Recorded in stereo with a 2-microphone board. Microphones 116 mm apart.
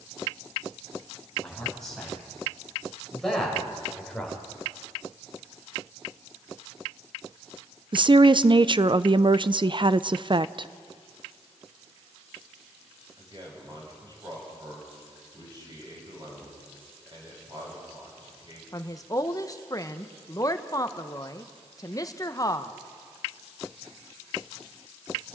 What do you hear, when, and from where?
1.4 s a man speaking: centre (ahead or behind), 7.5 m; by 4.4 s 5° left (ahead or behind), 4 m
7.9 s a woman speaking: 45° right (ahead or behind), 0.5 m
13.2 s a man speaking: 40° right (ahead or behind), 8.5 m
18.7 s a woman speaking: 30° left (ahead or behind), 1.0 m